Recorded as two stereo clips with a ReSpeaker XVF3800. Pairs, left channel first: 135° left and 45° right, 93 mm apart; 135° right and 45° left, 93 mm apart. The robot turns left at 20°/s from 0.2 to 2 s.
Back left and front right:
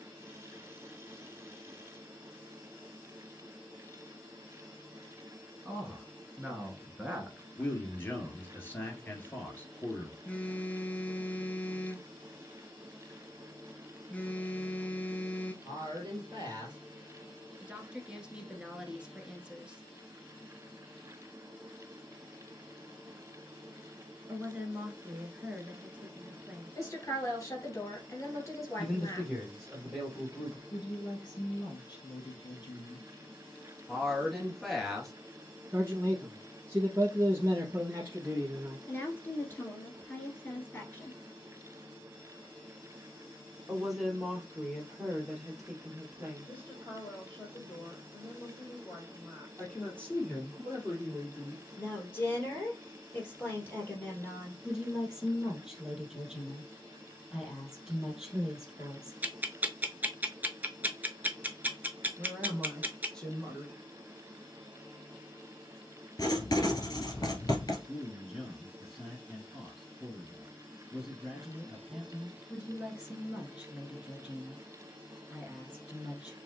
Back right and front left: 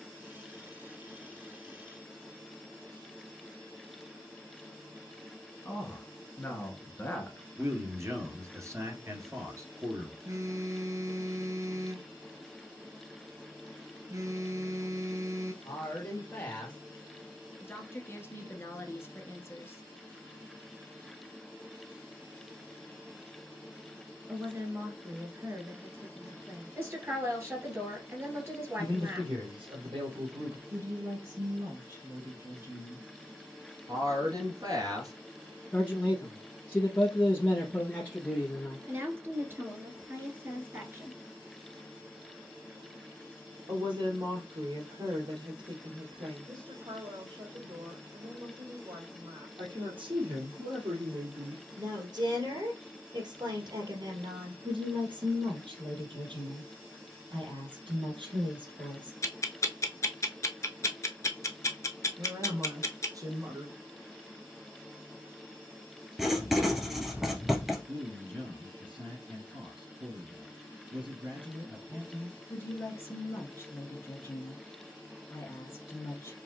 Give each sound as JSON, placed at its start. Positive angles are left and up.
{"t": 5.7, "sound": "a man speaking", "azimuth_deg": -100, "distance_m": 1.2}
{"t": 7.6, "sound": "a man speaking", "azimuth_deg": 80, "distance_m": 1.4}
{"t": 10.2, "sound": "a phone buzzing", "azimuth_deg": 70, "distance_m": 0.6}
{"t": 15.6, "sound": "a woman speaking", "azimuth_deg": -70, "distance_m": 2.5}
{"t": 17.6, "sound": "a woman speaking", "azimuth_deg": -110, "distance_m": 1.1}
{"t": 24.3, "sound": "a woman speaking", "azimuth_deg": 15, "distance_m": 1.5}
{"t": 26.8, "sound": "a woman speaking", "azimuth_deg": 95, "distance_m": 2.5}
{"t": 28.8, "sound": "a man speaking", "azimuth_deg": 50, "distance_m": 3.0}
{"t": 30.7, "sound": "a woman speaking", "azimuth_deg": 95, "distance_m": 2.5}
{"t": 33.9, "sound": "a woman speaking", "azimuth_deg": 50, "distance_m": 1.8}
{"t": 35.7, "sound": "a man speaking", "azimuth_deg": -75, "distance_m": 1.3}
{"t": 38.9, "sound": "a woman speaking", "azimuth_deg": 85, "distance_m": 1.2}
{"t": 43.7, "sound": "a woman speaking", "azimuth_deg": 45, "distance_m": 2.0}
{"t": 46.5, "sound": "a woman speaking", "azimuth_deg": 75, "distance_m": 2.5}
{"t": 49.6, "sound": "a man speaking", "azimuth_deg": 60, "distance_m": 2.5}
{"t": 51.8, "sound": "a woman speaking", "azimuth_deg": 75, "distance_m": 2.5}
{"t": 54.6, "sound": "a woman speaking", "azimuth_deg": 40, "distance_m": 3.0}
{"t": 59.2, "sound": "ticking", "azimuth_deg": -105, "distance_m": 0.6}
{"t": 62.2, "sound": "a woman speaking", "azimuth_deg": 55, "distance_m": 1.3}
{"t": 66.2, "sound": "writing", "azimuth_deg": 130, "distance_m": 1.5}
{"t": 67.9, "sound": "a man speaking", "azimuth_deg": 45, "distance_m": 3.0}
{"t": 72.5, "sound": "a woman speaking", "azimuth_deg": -110, "distance_m": 1.2}